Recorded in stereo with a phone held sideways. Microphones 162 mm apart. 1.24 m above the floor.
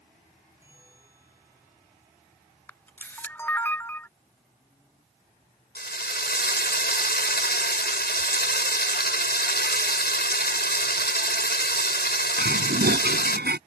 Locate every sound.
0.6 s a bell: 15° right (ahead or behind)
2.7 s a camera shutter: 10° left (ahead or behind)
5.8 s a drill: 85° left
12.4 s dishes clattering: 85° right